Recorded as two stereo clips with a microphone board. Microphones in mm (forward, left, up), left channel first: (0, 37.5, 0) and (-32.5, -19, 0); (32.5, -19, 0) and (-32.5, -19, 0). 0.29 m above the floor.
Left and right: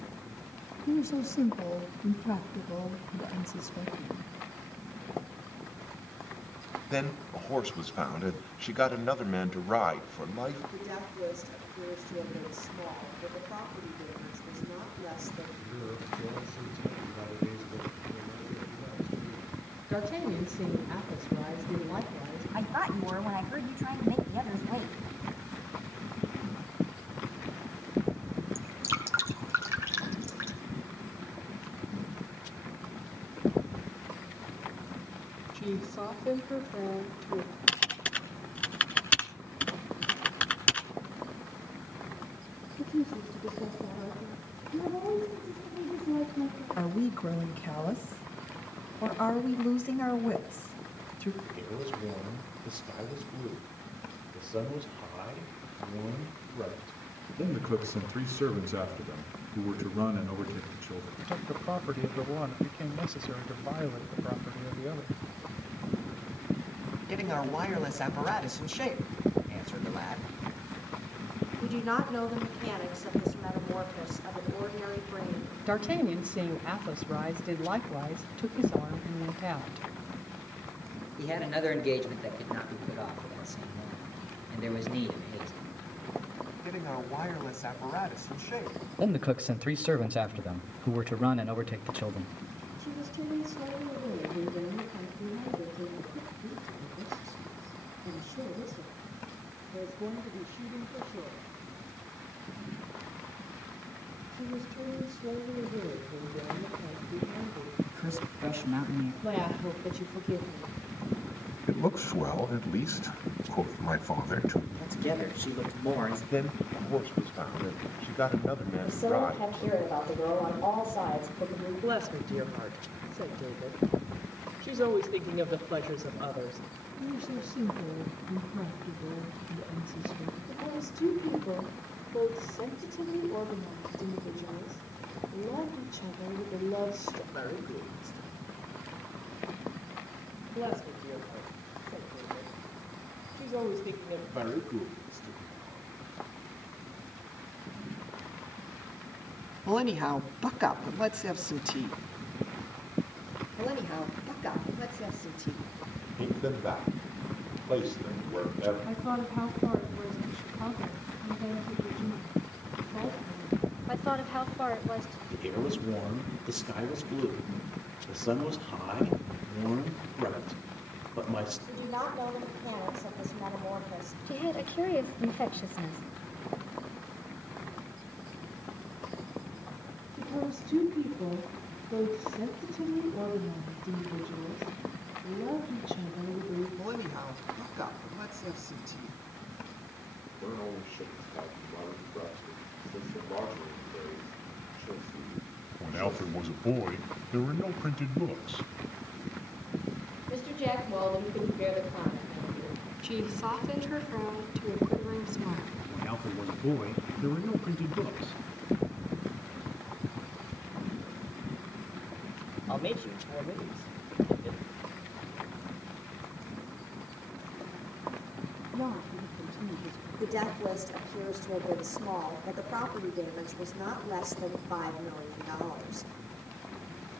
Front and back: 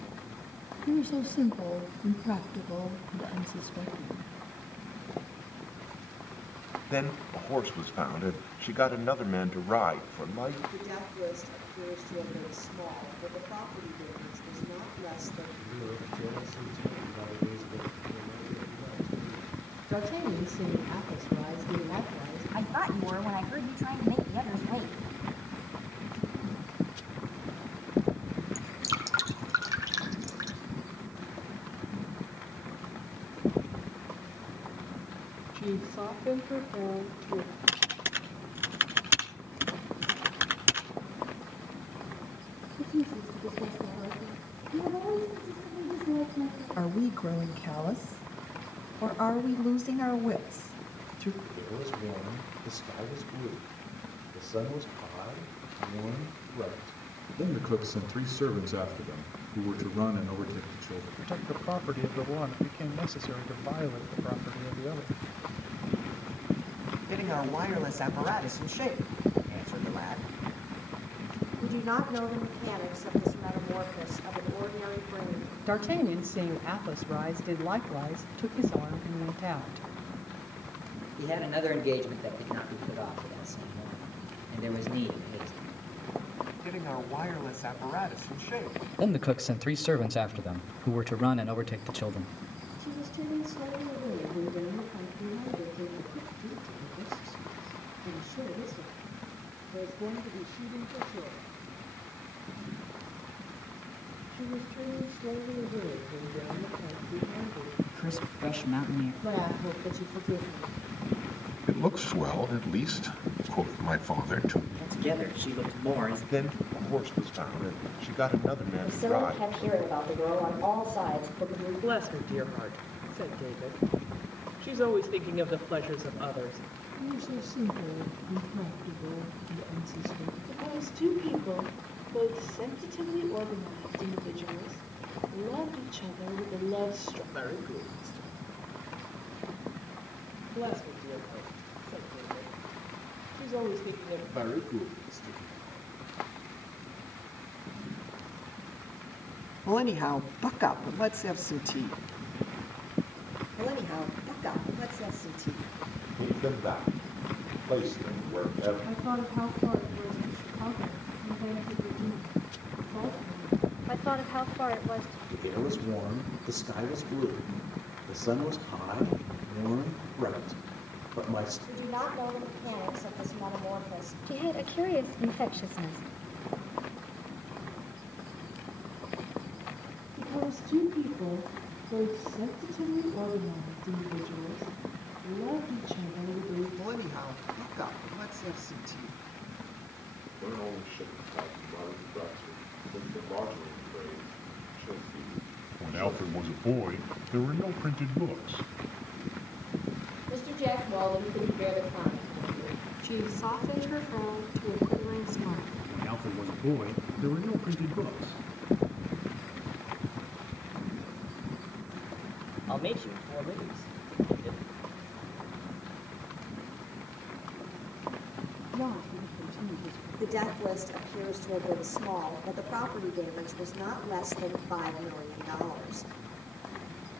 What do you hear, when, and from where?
0.9 s a woman speaking: 55° left, 1.4 m
6.9 s a man speaking: 15° right, 1.1 m
10.7 s a woman speaking: 170° right, 5.5 m
15.6 s a man speaking: 170° left, 6 m
19.9 s a woman speaking: 165° left, 5.5 m
22.5 s a woman speaking: 155° right, 1.8 m
28.6 s dripping: 170° right, 2.5 m
35.5 s a woman speaking: 140° left, 1.5 m
37.7 s typing on a keyboard: 125° left, 1.0 m
42.8 s a woman speaking: 130° left, 3.5 m
46.8 s a woman speaking: 25° left, 1.4 m
51.4 s a man speaking: 170° left, 6.5 m
57.4 s a man speaking: 165° right, 3.5 m
61.2 s a man speaking: 60° right, 1.0 m
67.1 s a man speaking: 155° left, 2 m
71.6 s a woman speaking: 150° left, 4 m
75.7 s a woman speaking: 175° right, 1.3 m
81.2 s a man speaking: 145° left, 5.5 m
86.6 s a man speaking: 35° left, 2.0 m
89.0 s a man speaking: 90° right, 0.9 m
92.8 s a woman speaking: 150° right, 6.5 m
99.7 s a woman speaking: 170° right, 2.5 m
104.3 s a woman speaking: 130° right, 3.5 m
107.8 s a man speaking: 80° right, 2.5 m
109.2 s a woman speaking: 165° left, 5.5 m
111.7 s a man speaking: 75° left, 1.4 m
114.8 s a man speaking: 115° left, 5 m
116.3 s a man speaking: 90° left, 1.0 m
118.8 s a woman speaking: 115° left, 8.5 m
121.8 s a woman speaking: 125° right, 3 m
127.0 s a woman speaking: 170° left, 3 m
130.5 s a woman speaking: 100° left, 5.5 m
137.3 s a man speaking: 90° left, 4 m
140.6 s a woman speaking: 165° right, 7.5 m
144.3 s a man speaking: 170° right, 2.5 m
149.7 s a woman speaking: 50° right, 1.6 m
153.6 s a woman speaking: 130° left, 5 m
156.2 s a man speaking: 175° left, 8.5 m
158.8 s a woman speaking: 145° left, 3 m
163.9 s a woman speaking: 15° right, 0.9 m
165.3 s a man speaking: 155° left, 5.5 m
171.7 s a woman speaking: 150° right, 6 m
174.3 s a woman speaking: 25° left, 1.0 m
180.2 s a woman speaking: 165° left, 5.5 m
186.8 s a woman speaking: 150° right, 3 m
190.4 s a man speaking: 120° left, 6.5 m
195.8 s a man speaking: 135° left, 1.1 m
200.3 s a woman speaking: 130° left, 7.5 m
203.0 s a woman speaking: 45° right, 2.5 m
205.9 s a man speaking: 130° left, 2 m
212.7 s a man speaking: 35° left, 1.2 m
218.7 s a woman speaking: 150° right, 5 m
220.2 s a woman speaking: 155° right, 5 m